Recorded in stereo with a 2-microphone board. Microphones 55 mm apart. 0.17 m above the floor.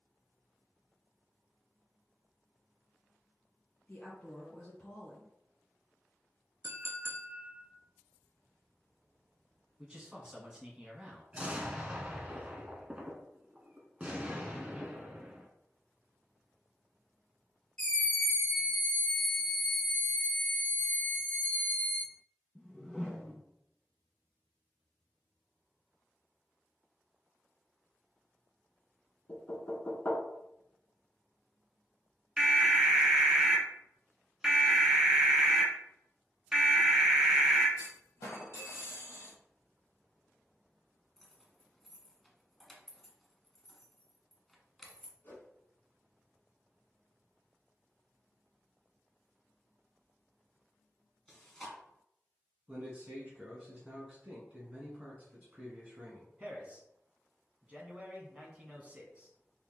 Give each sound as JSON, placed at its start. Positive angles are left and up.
{"t": 3.9, "sound": "a woman speaking", "side_deg": 15, "distance_m": 1.5}
{"t": 6.6, "sound": "a clink", "side_deg": -60, "distance_m": 1.4}
{"t": 9.8, "sound": "a man speaking", "side_deg": -15, "distance_m": 1.6}
{"t": 11.3, "sound": "an explosion", "side_deg": -25, "distance_m": 0.9}
{"t": 17.8, "sound": "a scream", "side_deg": 20, "distance_m": 1.6}
{"t": 22.6, "sound": "a whoosh", "side_deg": 0, "distance_m": 1.8}
{"t": 29.3, "sound": "knocking", "side_deg": 35, "distance_m": 1.3}
{"t": 32.4, "sound": "an alarm", "side_deg": -15, "distance_m": 1.1}
{"t": 37.8, "sound": "a clunk", "side_deg": 60, "distance_m": 1.4}
{"t": 41.2, "sound": "keys jangling", "side_deg": 5, "distance_m": 0.9}
{"t": 45.2, "sound": "a whoosh", "side_deg": 40, "distance_m": 1.1}
{"t": 51.3, "sound": "chewing", "side_deg": 10, "distance_m": 1.6}
{"t": 52.7, "sound": "a man speaking", "side_deg": -30, "distance_m": 1.6}
{"t": 56.4, "sound": "a man speaking", "side_deg": -25, "distance_m": 1.1}